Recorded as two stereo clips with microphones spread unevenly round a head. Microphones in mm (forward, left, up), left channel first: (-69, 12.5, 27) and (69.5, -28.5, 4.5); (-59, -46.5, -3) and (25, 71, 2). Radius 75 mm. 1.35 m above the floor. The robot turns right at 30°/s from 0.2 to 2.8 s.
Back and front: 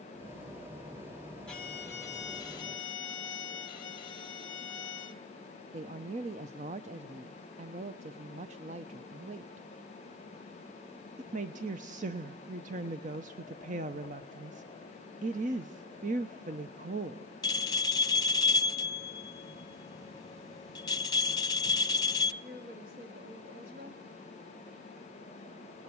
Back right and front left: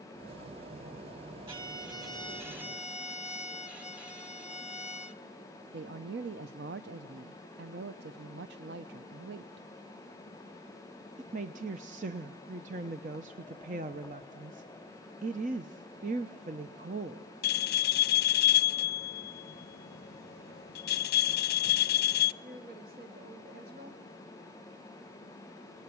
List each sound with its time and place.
1.5 s a violin: 90° left, 1.2 m; by 5.2 s 130° left, 1.2 m
5.7 s a woman speaking: 30° left, 0.6 m
11.2 s a woman speaking: 10° left, 0.9 m
17.4 s a bell: 130° right, 0.6 m
22.4 s a woman speaking: 20° left, 1.9 m